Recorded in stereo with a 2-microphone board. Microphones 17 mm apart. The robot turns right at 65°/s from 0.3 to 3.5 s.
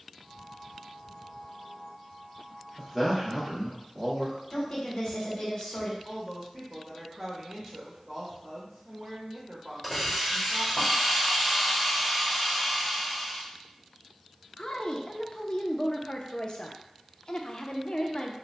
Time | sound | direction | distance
2.8 | a man speaking | 165° left | 1.9 m
4.5 | a woman speaking | 55° left (ahead or behind) | 1.2 m
6.0 | a woman speaking | 20° right (ahead or behind) | 1.0 m
9.8 | a hiss | 5° right (ahead or behind) | 1.3 m
14.6 | a woman speaking | 45° left (ahead or behind) | 0.5 m